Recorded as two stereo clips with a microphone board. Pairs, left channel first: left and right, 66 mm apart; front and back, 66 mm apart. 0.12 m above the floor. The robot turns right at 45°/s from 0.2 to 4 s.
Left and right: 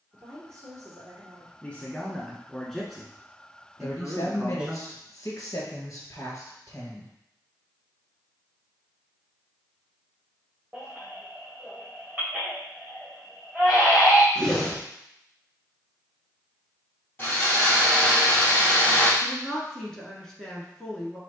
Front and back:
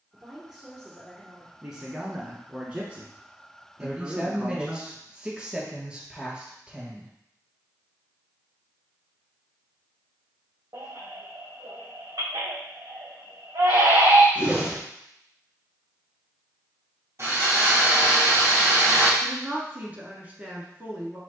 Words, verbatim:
The Sagana, or Gypsy, in Peru thirty-seven called minutes, Chunk. six seconds past ten. She did not seem to understand fully what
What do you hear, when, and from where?
0.1 s a woman speaking: 110° right, 1.7 m; by 1.5 s 55° right, 1.7 m
1.6 s a man speaking: 115° left, 1.1 m; by 4.8 s 140° right, 1.1 m
3.8 s a woman speaking: 95° left, 1.9 m; by 7.1 s 105° left, 1.9 m
10.7 s a baby crying: straight behind, 2.5 m
14.3 s a whoosh: 150° left, 1.6 m
17.2 s sawing: 145° left, 2.5 m
19.2 s a woman speaking: 155° left, 1.3 m